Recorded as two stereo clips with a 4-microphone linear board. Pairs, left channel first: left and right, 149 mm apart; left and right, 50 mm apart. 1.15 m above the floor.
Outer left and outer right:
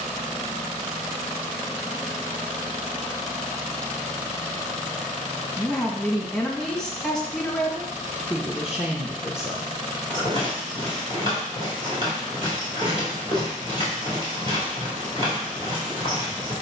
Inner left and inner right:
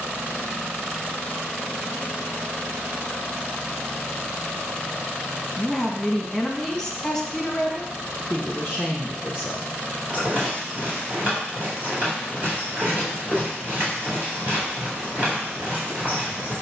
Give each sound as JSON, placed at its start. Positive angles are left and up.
{"t": 5.6, "sound": "a woman speaking", "side_deg": 5, "distance_m": 1.6}
{"t": 8.3, "sound": "a woman speaking", "side_deg": -5, "distance_m": 0.9}
{"t": 10.1, "sound": "a rattle", "side_deg": -35, "distance_m": 3.5}